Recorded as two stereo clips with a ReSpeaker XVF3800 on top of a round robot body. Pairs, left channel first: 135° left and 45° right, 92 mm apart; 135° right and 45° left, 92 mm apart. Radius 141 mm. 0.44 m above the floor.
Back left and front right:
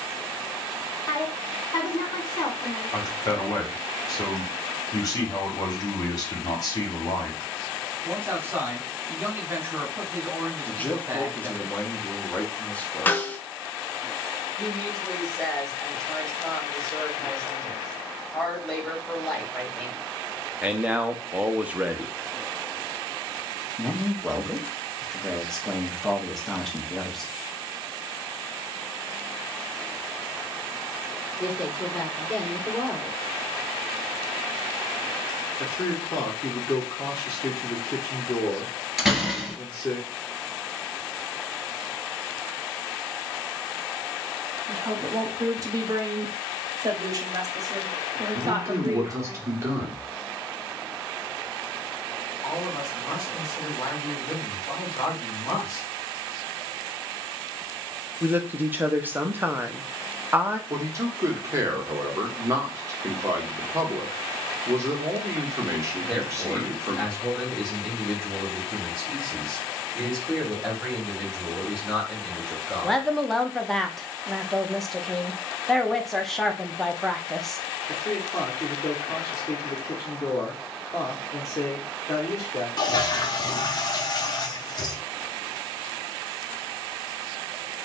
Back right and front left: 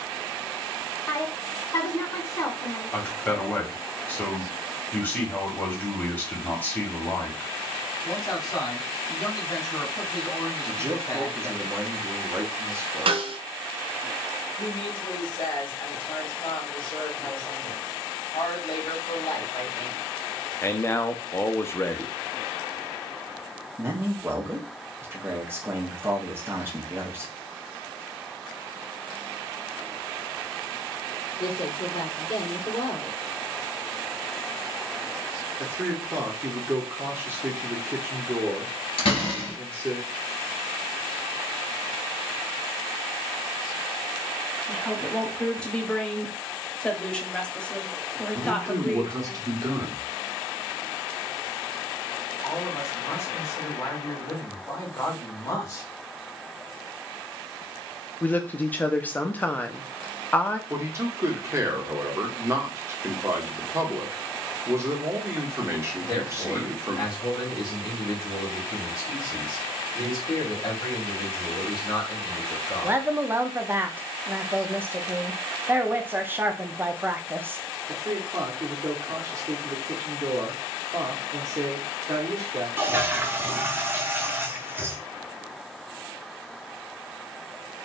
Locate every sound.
1.1 s a woman speaking: 175° left, 2.5 m
2.9 s a man speaking: 165° left, 1.9 m
8.0 s a man speaking: 105° right, 1.4 m
10.7 s a man speaking: 75° left, 1.2 m
13.1 s a snare drum: 65° left, 0.5 m
14.6 s a woman speaking: 135° right, 2 m
20.6 s a man speaking: 110° right, 0.8 m
23.8 s a man speaking: 55° left, 1.1 m
31.4 s a woman speaking: 160° right, 2 m
35.6 s a man speaking: 85° left, 1.4 m
39.0 s a door slam: 135° right, 2.5 m
44.7 s a woman speaking: 60° right, 1.2 m
48.4 s a man speaking: 5° left, 1.6 m
52.4 s a man speaking: straight behind, 2.5 m
58.2 s a woman speaking: 85° right, 0.7 m
60.7 s a man speaking: 5° right, 1.3 m
66.0 s a man speaking: 125° right, 1.8 m
72.8 s a woman speaking: 50° left, 0.8 m
77.9 s a man speaking: 85° left, 1.1 m
82.8 s a toilet flushing: 105° left, 0.9 m